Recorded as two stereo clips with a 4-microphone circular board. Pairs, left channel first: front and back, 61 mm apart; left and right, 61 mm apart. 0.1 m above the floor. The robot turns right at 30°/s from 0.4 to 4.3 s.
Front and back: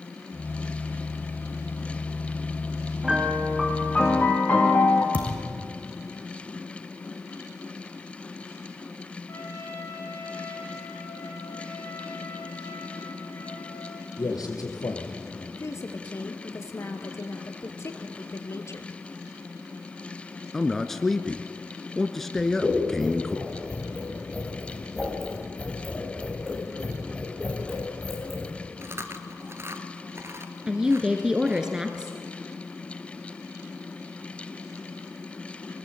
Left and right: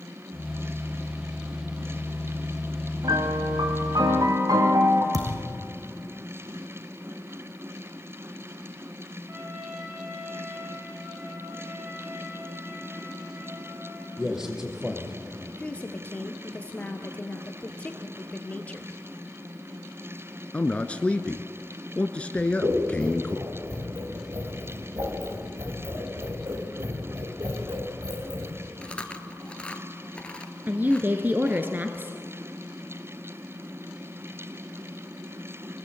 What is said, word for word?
Yes, it's a fun. True, said the king, with a smile that did not look particularly good-natured. I'm not sleepy. Want to stay up, Cain and Corey. And you gave the orders, Max.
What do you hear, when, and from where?
3.0 s a piano: 100° right, 4.5 m; by 5.0 s 65° right, 4.5 m
5.1 s a thud: 115° right, 3.5 m
9.3 s a trumpet: 35° right, 6 m
14.2 s a man speaking: 5° right, 4.5 m
15.6 s a woman speaking: 30° left, 2.5 m
20.5 s a man speaking: 80° left, 1.1 m
22.4 s scissors: 85° right, 8 m
28.8 s chewing: 155° left, 1.1 m
30.7 s a woman speaking: 110° right, 1.4 m